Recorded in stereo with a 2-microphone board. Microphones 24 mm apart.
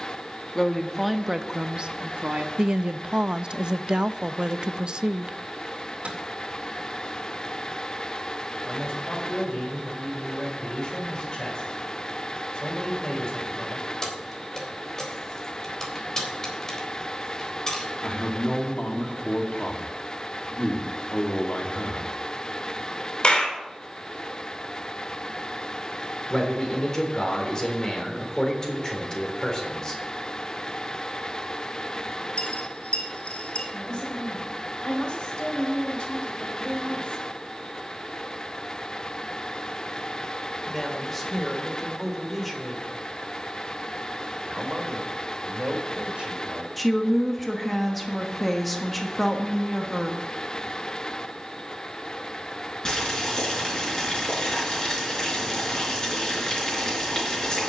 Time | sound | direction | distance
0.6 | a woman speaking | 20° left (ahead or behind) | 1.1 m
2.6 | a woman speaking | 40° right (ahead or behind) | 0.5 m
6.0 | a microwave | 85° right | 2 m
8.6 | a man speaking | 35° left (ahead or behind) | 4.5 m
14.0 | keys jangling | 20° left (ahead or behind) | 3.5 m
18.0 | a man speaking | 70° left (ahead or behind) | 2.5 m
23.2 | a clap | 45° left (ahead or behind) | 2.5 m
26.3 | a man speaking | 25° left (ahead or behind) | 3.5 m
32.4 | a dropped coin | 60° left (ahead or behind) | 6 m
33.7 | a woman speaking | 45° left (ahead or behind) | 4 m
40.7 | a man speaking | 5° left (ahead or behind) | 2.5 m
44.5 | a man speaking | 55° right (ahead or behind) | 4 m
46.8 | a woman speaking | 5° left (ahead or behind) | 1.3 m
52.9 | boiling | 30° left (ahead or behind) | 4.5 m